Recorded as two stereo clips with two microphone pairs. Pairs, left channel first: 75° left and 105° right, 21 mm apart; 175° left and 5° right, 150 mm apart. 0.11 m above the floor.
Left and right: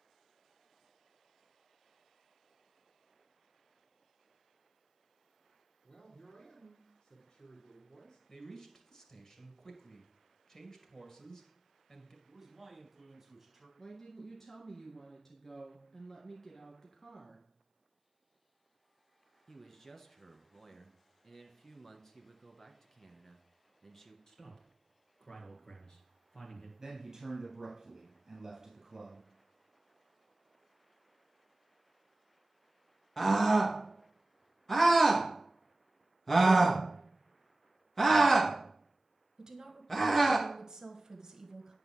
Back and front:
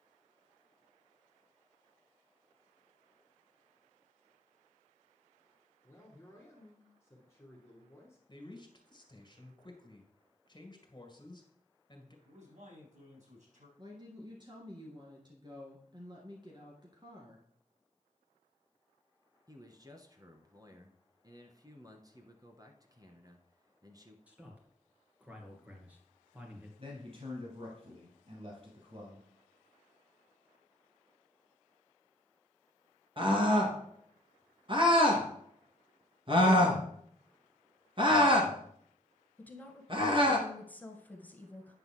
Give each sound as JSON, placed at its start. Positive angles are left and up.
{"t": 5.8, "sound": "a man speaking", "azimuth_deg": 110, "distance_m": 2.0}
{"t": 8.3, "sound": "a man speaking", "azimuth_deg": 125, "distance_m": 2.0}
{"t": 12.2, "sound": "a man speaking", "azimuth_deg": -25, "distance_m": 4.5}
{"t": 13.8, "sound": "a woman speaking", "azimuth_deg": 25, "distance_m": 1.6}
{"t": 19.5, "sound": "a man speaking", "azimuth_deg": 30, "distance_m": 1.2}
{"t": 24.3, "sound": "a man speaking", "azimuth_deg": 70, "distance_m": 2.0}
{"t": 26.8, "sound": "a man speaking", "azimuth_deg": -35, "distance_m": 2.5}
{"t": 33.2, "sound": "a scream", "azimuth_deg": 10, "distance_m": 2.0}
{"t": 39.4, "sound": "a woman speaking", "azimuth_deg": -115, "distance_m": 1.5}